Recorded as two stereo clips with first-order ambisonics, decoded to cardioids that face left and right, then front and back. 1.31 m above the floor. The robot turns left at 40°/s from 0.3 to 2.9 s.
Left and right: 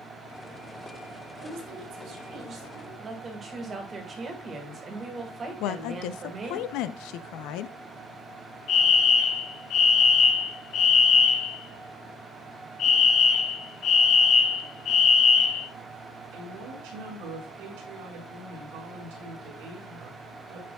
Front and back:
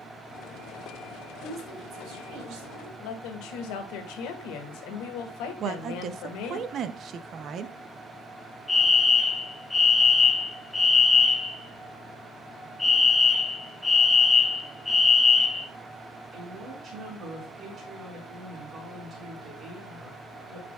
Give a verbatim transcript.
Let them choose out their champions, and we will fight them. What a disappointment, she cried. A large number of patriotic women volunteered to aid her, but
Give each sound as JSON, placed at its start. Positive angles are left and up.
{"t": 1.4, "sound": "a woman speaking", "azimuth_deg": -100, "distance_m": 3.0}
{"t": 3.0, "sound": "a woman speaking", "azimuth_deg": -20, "distance_m": 1.9}
{"t": 5.6, "sound": "a woman speaking", "azimuth_deg": 125, "distance_m": 0.6}
{"t": 8.7, "sound": "a fire alarm", "azimuth_deg": 85, "distance_m": 1.2}
{"t": 16.3, "sound": "a woman speaking", "azimuth_deg": -115, "distance_m": 6.0}